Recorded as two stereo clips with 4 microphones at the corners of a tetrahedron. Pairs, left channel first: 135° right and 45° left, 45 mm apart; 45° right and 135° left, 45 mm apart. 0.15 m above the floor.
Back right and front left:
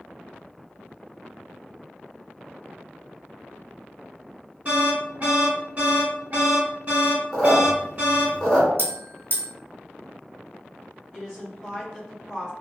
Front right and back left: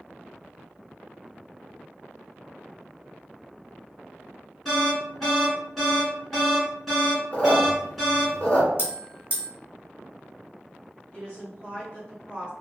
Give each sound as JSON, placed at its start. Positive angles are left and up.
{"t": 4.7, "sound": "an alarm", "azimuth_deg": 35, "distance_m": 1.3}
{"t": 7.3, "sound": "a squeak", "azimuth_deg": -65, "distance_m": 1.1}
{"t": 8.8, "sound": "a bell", "azimuth_deg": 70, "distance_m": 1.3}
{"t": 11.1, "sound": "a woman speaking", "azimuth_deg": -45, "distance_m": 1.2}